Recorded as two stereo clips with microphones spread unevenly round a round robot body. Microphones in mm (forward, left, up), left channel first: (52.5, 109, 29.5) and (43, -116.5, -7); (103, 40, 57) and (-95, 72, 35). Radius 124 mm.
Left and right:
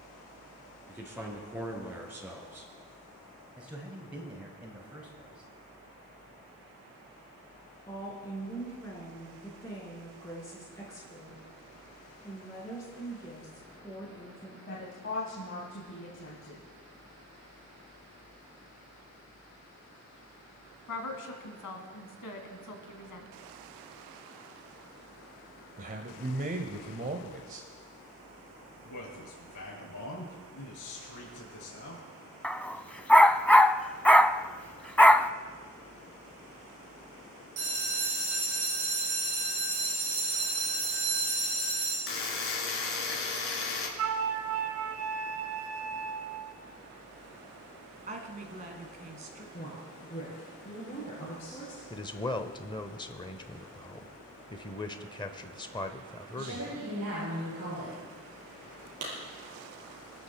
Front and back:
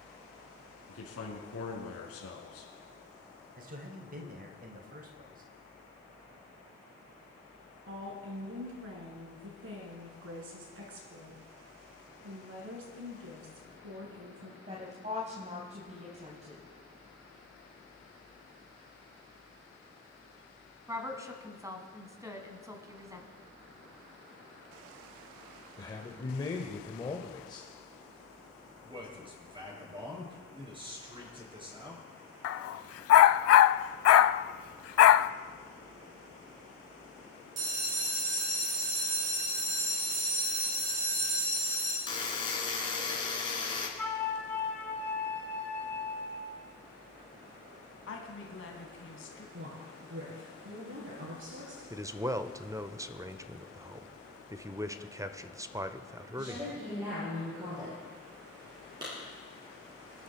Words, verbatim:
We could find a corner by ourselves. As to having been there in the first place. All England rang with the fame of Grace's exploit, and letters and gifts poured in from that it ought not to be attempted. Robert shook himself and stood in sulky resentment. The habit remained with him always. Worthless vagabond in the streets at this hour. I can be glad you came straight. It is well to know this arrangement of the home, if you wish to capture the spider without hurting it.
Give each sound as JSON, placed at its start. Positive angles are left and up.
{"t": 0.9, "sound": "a man speaking", "azimuth_deg": -10, "distance_m": 4.0}
{"t": 3.6, "sound": "a man speaking", "azimuth_deg": -170, "distance_m": 1.7}
{"t": 7.9, "sound": "a woman speaking", "azimuth_deg": 165, "distance_m": 4.5}
{"t": 14.7, "sound": "a woman speaking", "azimuth_deg": 125, "distance_m": 2.5}
{"t": 20.9, "sound": "a woman speaking", "azimuth_deg": 100, "distance_m": 2.5}
{"t": 25.8, "sound": "a man speaking", "azimuth_deg": -75, "distance_m": 1.2}
{"t": 28.8, "sound": "a man speaking", "azimuth_deg": 105, "distance_m": 6.0}
{"t": 32.4, "sound": "a dog barking", "azimuth_deg": 0, "distance_m": 0.6}
{"t": 37.6, "sound": "a bell", "azimuth_deg": -155, "distance_m": 5.5}
{"t": 42.1, "sound": "a buzzer", "azimuth_deg": 55, "distance_m": 4.0}
{"t": 44.0, "sound": "a flute", "azimuth_deg": -90, "distance_m": 1.6}
{"t": 48.1, "sound": "a woman speaking", "azimuth_deg": -40, "distance_m": 3.0}
{"t": 49.5, "sound": "a woman speaking", "azimuth_deg": 155, "distance_m": 7.0}
{"t": 51.9, "sound": "a man speaking", "azimuth_deg": 150, "distance_m": 0.9}
{"t": 56.3, "sound": "a woman speaking", "azimuth_deg": -115, "distance_m": 8.0}
{"t": 59.0, "sound": "a clap", "azimuth_deg": -115, "distance_m": 6.0}